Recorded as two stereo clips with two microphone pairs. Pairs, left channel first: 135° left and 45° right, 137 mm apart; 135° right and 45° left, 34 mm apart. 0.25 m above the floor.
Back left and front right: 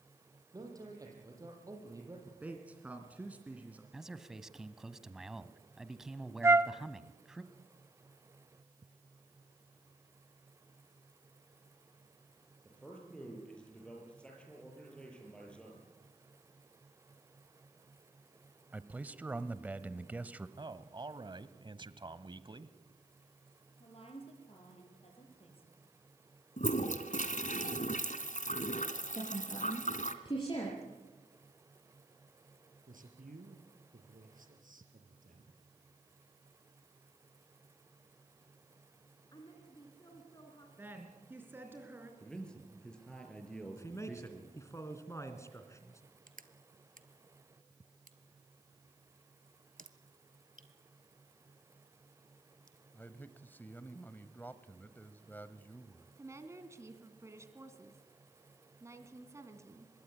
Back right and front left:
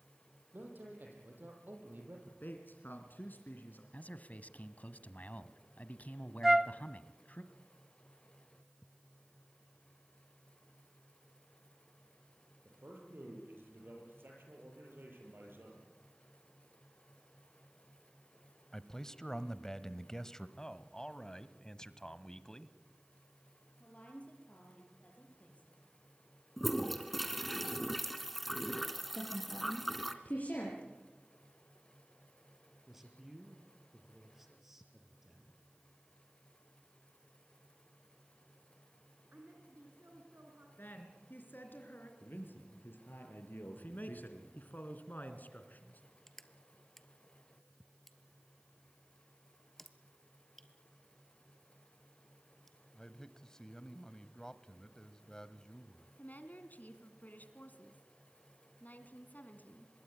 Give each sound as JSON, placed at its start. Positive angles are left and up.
{"t": 0.5, "sound": "a man speaking", "azimuth_deg": 20, "distance_m": 7.5}
{"t": 2.4, "sound": "a man speaking", "azimuth_deg": -125, "distance_m": 2.0}
{"t": 3.9, "sound": "a man speaking", "azimuth_deg": -135, "distance_m": 1.4}
{"t": 6.4, "sound": "a flute", "azimuth_deg": -30, "distance_m": 0.7}
{"t": 12.7, "sound": "a man speaking", "azimuth_deg": 50, "distance_m": 8.0}
{"t": 18.7, "sound": "a man speaking", "azimuth_deg": -110, "distance_m": 1.0}
{"t": 20.6, "sound": "a man speaking", "azimuth_deg": -80, "distance_m": 1.2}
{"t": 23.8, "sound": "a woman speaking", "azimuth_deg": 180, "distance_m": 7.0}
{"t": 26.6, "sound": "a toilet flushing", "azimuth_deg": 135, "distance_m": 1.8}
{"t": 29.1, "sound": "a woman speaking", "azimuth_deg": -175, "distance_m": 5.0}
{"t": 32.9, "sound": "a man speaking", "azimuth_deg": -35, "distance_m": 4.5}
{"t": 39.3, "sound": "a woman speaking", "azimuth_deg": 75, "distance_m": 3.5}
{"t": 40.8, "sound": "a woman speaking", "azimuth_deg": -120, "distance_m": 3.5}
{"t": 42.2, "sound": "a man speaking", "azimuth_deg": -145, "distance_m": 5.0}
{"t": 43.8, "sound": "a man speaking", "azimuth_deg": -160, "distance_m": 2.5}
{"t": 46.3, "sound": "crushing", "azimuth_deg": -50, "distance_m": 1.3}
{"t": 52.9, "sound": "a man speaking", "azimuth_deg": -175, "distance_m": 1.0}
{"t": 56.2, "sound": "a woman speaking", "azimuth_deg": -115, "distance_m": 2.5}